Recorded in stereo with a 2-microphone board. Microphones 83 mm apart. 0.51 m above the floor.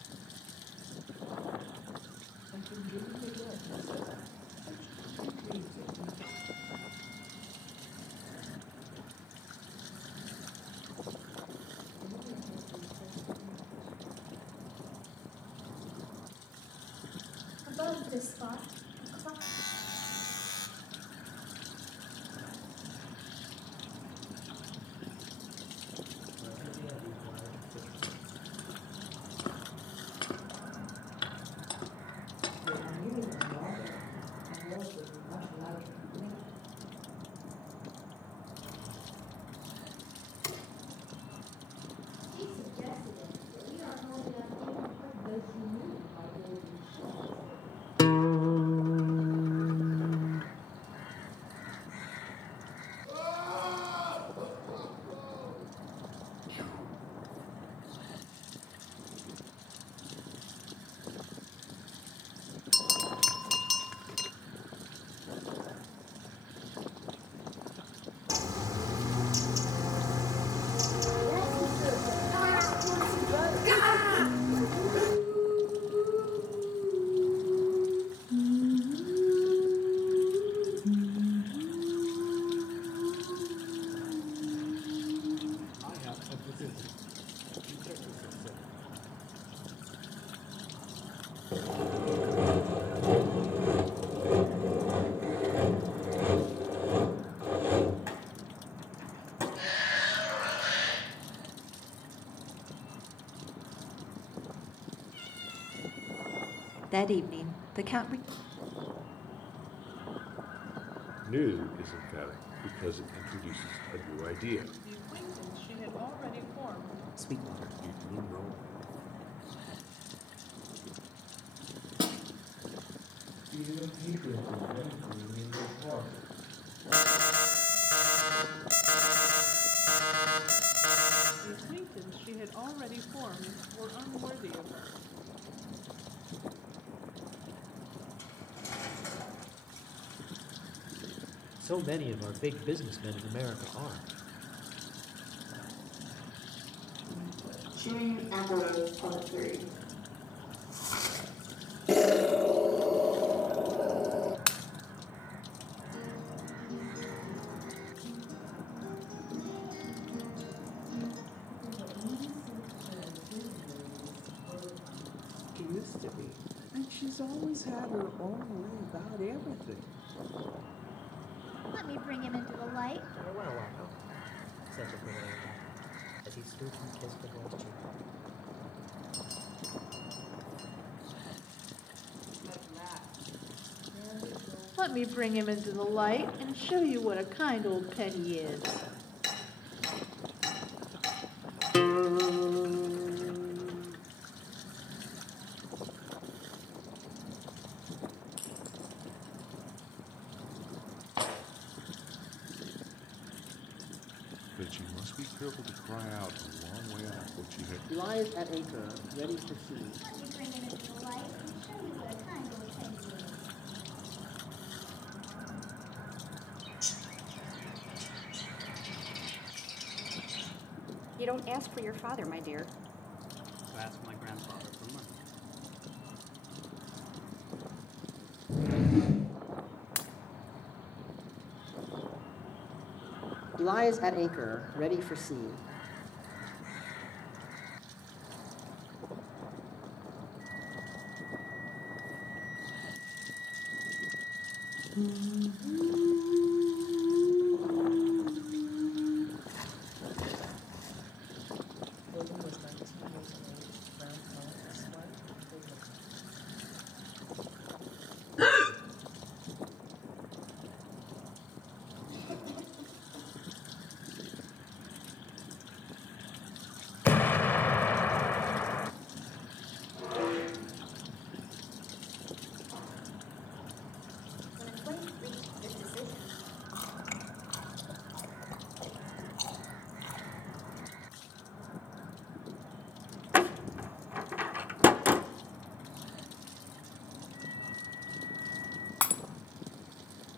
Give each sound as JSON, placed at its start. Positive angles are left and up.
{"t": 2.5, "sound": "a woman speaking", "side_deg": 30, "distance_m": 2.5}
{"t": 6.2, "sound": "a violin", "side_deg": 10, "distance_m": 9.5}
{"t": 12.0, "sound": "a woman speaking", "side_deg": -50, "distance_m": 2.5}
{"t": 17.6, "sound": "a woman speaking", "side_deg": -50, "distance_m": 3.5}
{"t": 19.4, "sound": "a buzzer", "side_deg": 50, "distance_m": 1.7}
{"t": 26.4, "sound": "a man speaking", "side_deg": -10, "distance_m": 4.5}
{"t": 28.0, "sound": "chopping", "side_deg": 80, "distance_m": 1.4}
{"t": 32.6, "sound": "a woman speaking", "side_deg": -25, "distance_m": 9.0}
{"t": 38.6, "sound": "keys jangling", "side_deg": 35, "distance_m": 2.5}
{"t": 42.2, "sound": "a woman speaking", "side_deg": -10, "distance_m": 9.0}
{"t": 45.0, "sound": "a woman speaking", "side_deg": -35, "distance_m": 8.0}
{"t": 48.0, "sound": "a guitar", "side_deg": 50, "distance_m": 0.9}
{"t": 53.0, "sound": "crying", "side_deg": -60, "distance_m": 5.0}
{"t": 56.5, "sound": "whispering", "side_deg": -65, "distance_m": 3.5}
{"t": 62.7, "sound": "a bell", "side_deg": 0, "distance_m": 0.6}
{"t": 68.3, "sound": "a bird", "side_deg": -45, "distance_m": 0.9}
{"t": 74.2, "sound": "singing", "side_deg": -10, "distance_m": 5.0}
{"t": 80.8, "sound": "singing", "side_deg": -50, "distance_m": 1.5}
{"t": 85.8, "sound": "a man speaking", "side_deg": -10, "distance_m": 1.6}
{"t": 91.5, "sound": "sawing", "side_deg": -25, "distance_m": 1.5}
{"t": 98.1, "sound": "a door slam", "side_deg": -35, "distance_m": 3.0}
{"t": 99.5, "sound": "a shout", "side_deg": -5, "distance_m": 9.5}
{"t": 105.1, "sound": "a cat meowing", "side_deg": 20, "distance_m": 3.0}
{"t": 106.9, "sound": "a woman speaking", "side_deg": 15, "distance_m": 0.8}
{"t": 108.3, "sound": "a snare drum", "side_deg": -75, "distance_m": 1.5}
{"t": 111.2, "sound": "a man speaking", "side_deg": -20, "distance_m": 1.1}
{"t": 114.8, "sound": "a woman speaking", "side_deg": 20, "distance_m": 2.5}
{"t": 117.2, "sound": "a man speaking", "side_deg": 0, "distance_m": 1.5}
{"t": 122.0, "sound": "a snare drum", "side_deg": -80, "distance_m": 1.8}
{"t": 123.5, "sound": "a man speaking", "side_deg": -5, "distance_m": 7.0}
{"t": 125.5, "sound": "a gunshot", "side_deg": -30, "distance_m": 5.5}
{"t": 126.9, "sound": "an alarm", "side_deg": -25, "distance_m": 2.0}
{"t": 131.4, "sound": "a woman speaking", "side_deg": -25, "distance_m": 0.9}
{"t": 138.2, "sound": "cutlery clinking", "side_deg": 30, "distance_m": 2.0}
{"t": 141.6, "sound": "a man speaking", "side_deg": -15, "distance_m": 1.2}
{"t": 147.1, "sound": "chewing", "side_deg": 40, "distance_m": 2.0}
{"t": 151.9, "sound": "an explosion", "side_deg": 0, "distance_m": 0.7}
{"t": 154.5, "sound": "a pop", "side_deg": 10, "distance_m": 1.0}
{"t": 155.9, "sound": "a guitar", "side_deg": -85, "distance_m": 4.5}
{"t": 161.3, "sound": "a woman speaking", "side_deg": 15, "distance_m": 3.0}
{"t": 165.6, "sound": "a woman speaking", "side_deg": -25, "distance_m": 1.1}
{"t": 171.7, "sound": "a woman speaking", "side_deg": 15, "distance_m": 1.2}
{"t": 173.2, "sound": "a man speaking", "side_deg": 15, "distance_m": 1.4}
{"t": 179.1, "sound": "a bell", "side_deg": -5, "distance_m": 4.5}
{"t": 182.5, "sound": "a woman speaking", "side_deg": -25, "distance_m": 2.0}
{"t": 184.8, "sound": "a woman speaking", "side_deg": 15, "distance_m": 1.0}
{"t": 188.6, "sound": "hammering", "side_deg": -5, "distance_m": 7.5}
{"t": 191.7, "sound": "a guitar", "side_deg": 5, "distance_m": 0.8}
{"t": 198.4, "sound": "keys jangling", "side_deg": -75, "distance_m": 3.0}
{"t": 204.5, "sound": "a man speaking", "side_deg": -5, "distance_m": 0.8}
{"t": 207.9, "sound": "a man speaking", "side_deg": -10, "distance_m": 0.8}
{"t": 210.0, "sound": "a woman speaking", "side_deg": 5, "distance_m": 5.0}
{"t": 216.6, "sound": "a bird", "side_deg": 0, "distance_m": 2.5}
{"t": 221.2, "sound": "a woman speaking", "side_deg": -25, "distance_m": 1.0}
{"t": 223.7, "sound": "a man speaking", "side_deg": 0, "distance_m": 1.4}
{"t": 228.5, "sound": "a whoosh", "side_deg": 0, "distance_m": 1.5}
{"t": 229.9, "sound": "a pop", "side_deg": 30, "distance_m": 1.1}
{"t": 233.6, "sound": "a man speaking", "side_deg": 5, "distance_m": 0.9}
{"t": 240.4, "sound": "a flute", "side_deg": -10, "distance_m": 1.7}
{"t": 244.9, "sound": "singing", "side_deg": 45, "distance_m": 1.4}
{"t": 249.3, "sound": "scissors", "side_deg": 35, "distance_m": 3.0}
{"t": 252.1, "sound": "a woman speaking", "side_deg": -45, "distance_m": 2.5}
{"t": 258.4, "sound": "breathing", "side_deg": 10, "distance_m": 0.8}
{"t": 262.1, "sound": "a cough", "side_deg": -60, "distance_m": 3.5}
{"t": 267.1, "sound": "an explosion", "side_deg": 25, "distance_m": 0.6}
{"t": 269.9, "sound": "dishes clattering", "side_deg": -5, "distance_m": 8.0}
{"t": 274.6, "sound": "a woman speaking", "side_deg": 35, "distance_m": 2.0}
{"t": 276.7, "sound": "chewing", "side_deg": 35, "distance_m": 1.3}
{"t": 283.3, "sound": "a door slam", "side_deg": -25, "distance_m": 0.5}
{"t": 287.3, "sound": "a flute", "side_deg": -65, "distance_m": 1.1}
{"t": 289.0, "sound": "breaking glass", "side_deg": 20, "distance_m": 0.7}